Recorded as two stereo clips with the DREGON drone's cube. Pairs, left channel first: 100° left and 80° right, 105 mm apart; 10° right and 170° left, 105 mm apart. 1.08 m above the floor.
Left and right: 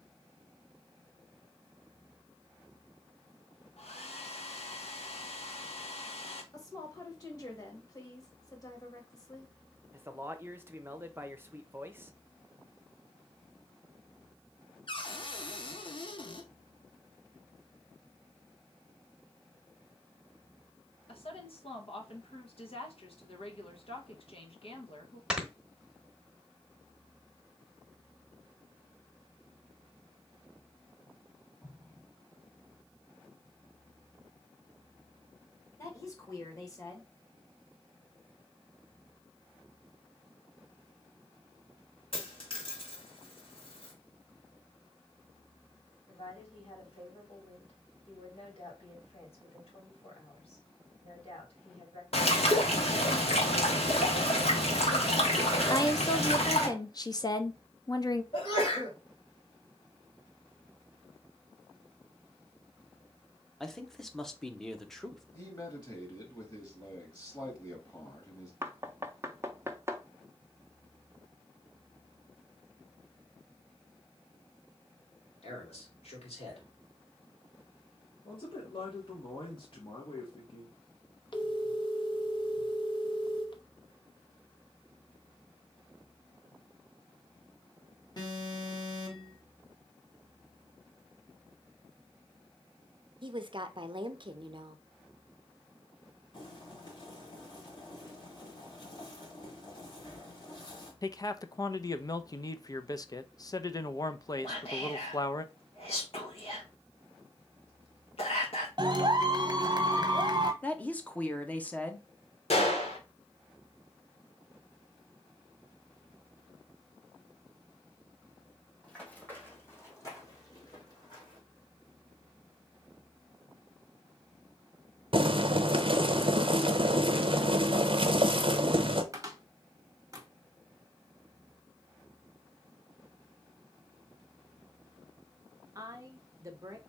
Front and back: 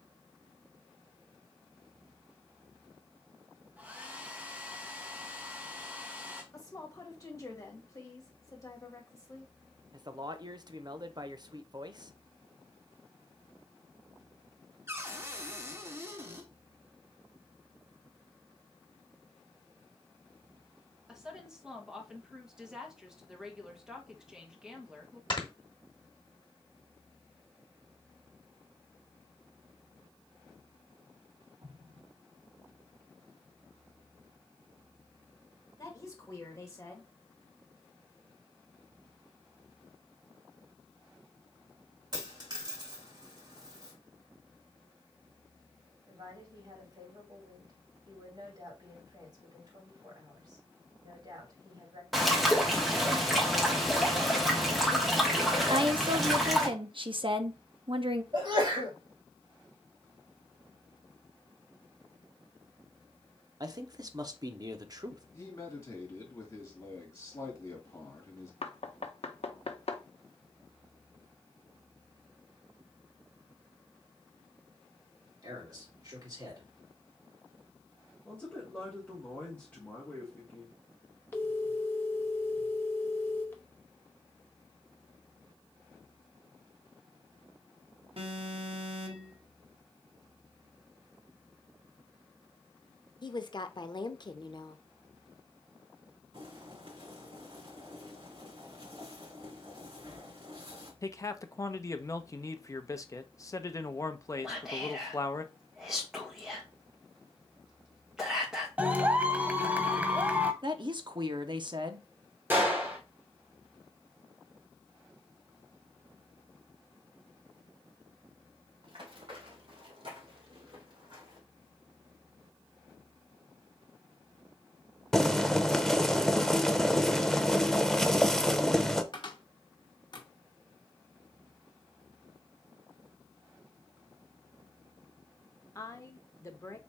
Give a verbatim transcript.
A small pot of ginger, then, please, said Diva recklessly. Is the law ears to be melted by your sweet voice? A sudden slump often proves disastrous to the regular stock exchange gambler who... That is queer, they said. Provided he had a favorable wind, he would no doubt be in France within twenty-four hours. No doubt he had recognized... I am Sylvia Bacon, she said, wondering... I think this must be near the truth. He meditated with his legs slightly apart and his... Aramis shook his head. That's a bit lighter than Lions, to my way of thinking. He was got by Lambkin, you know. Take half the quantity of milk you need for your biscuit, set it in a warm place Manera. with a little flour. Estudia. Trata. That is queer, they said. I, the brick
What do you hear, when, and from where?
3.8 s a hair dryer: 95° left, 0.9 m
6.5 s a woman speaking: 45° left, 1.6 m
9.9 s a man speaking: 145° right, 0.6 m
14.9 s a cupboard door: 115° left, 0.8 m
21.1 s a woman speaking: 85° left, 1.2 m
25.3 s snoring: straight ahead, 1.2 m
31.6 s an explosion: 175° right, 1.6 m
35.8 s a woman speaking: 45° left, 1.5 m
42.1 s a dropped coin: 130° left, 2.5 m
46.1 s a woman speaking: 120° left, 3 m
52.1 s a bird: 80° left, 1.3 m
55.7 s a woman speaking: 145° left, 0.6 m
58.3 s a sneeze: 125° left, 2.5 m
63.6 s a man speaking: 175° right, 0.6 m
65.3 s a man speaking: 50° left, 1.9 m
68.6 s knocking: 15° right, 0.7 m
75.4 s a man speaking: 120° left, 2.5 m
78.2 s a man speaking: 65° left, 1.3 m
81.3 s a phone ringing: 55° left, 0.8 m
88.2 s an alarm: 145° left, 1.4 m
93.2 s a woman speaking: 50° right, 0.6 m
96.3 s boiling: 135° left, 2 m
101.0 s a man speaking: 45° left, 0.5 m
104.4 s whispering: 85° left, 1.3 m
108.8 s a clap: 115° right, 0.7 m
110.6 s a woman speaking: 170° left, 0.7 m
112.5 s a gunshot: 100° left, 1.4 m
118.8 s running footsteps: straight behind, 1.8 m; by 121.4 s 140° left, 2.5 m
125.1 s boiling: 95° right, 0.5 m
129.1 s a cupboard door: 35° right, 0.7 m
135.8 s a woman speaking: 50° right, 0.7 m